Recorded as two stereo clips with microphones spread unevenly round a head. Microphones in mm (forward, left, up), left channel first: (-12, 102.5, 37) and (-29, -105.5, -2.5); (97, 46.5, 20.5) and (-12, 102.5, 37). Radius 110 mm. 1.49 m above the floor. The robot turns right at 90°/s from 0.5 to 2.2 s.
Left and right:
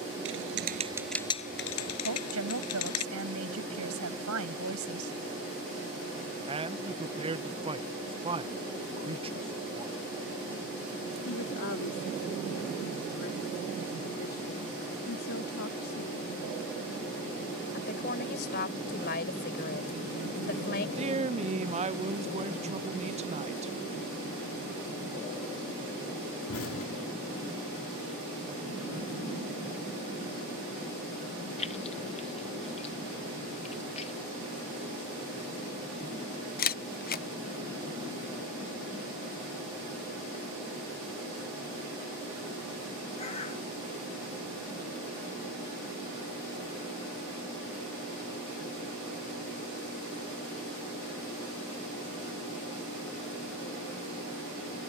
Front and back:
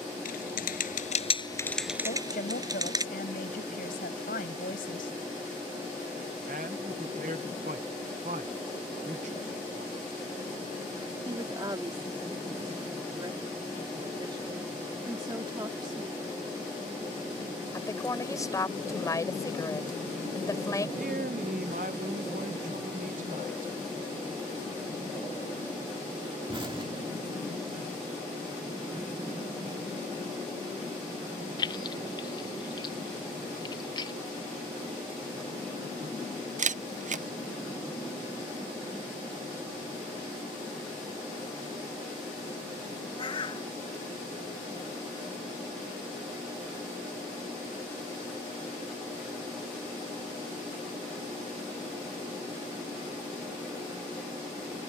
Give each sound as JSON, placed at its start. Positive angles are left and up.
{"t": 0.2, "sound": "typing on a keyboard", "azimuth_deg": -60}
{"t": 2.0, "sound": "a woman speaking", "azimuth_deg": -80}
{"t": 6.5, "sound": "a man speaking", "azimuth_deg": -160}
{"t": 11.2, "sound": "a woman speaking", "azimuth_deg": 100}
{"t": 17.7, "sound": "a woman speaking", "azimuth_deg": 40}
{"t": 21.0, "sound": "a woman speaking", "azimuth_deg": -155}
{"t": 26.5, "sound": "an explosion", "azimuth_deg": 105}
{"t": 31.6, "sound": "keys jangling", "azimuth_deg": 30}
{"t": 36.6, "sound": "a camera shutter", "azimuth_deg": 135}
{"t": 43.2, "sound": "a bird", "azimuth_deg": 25}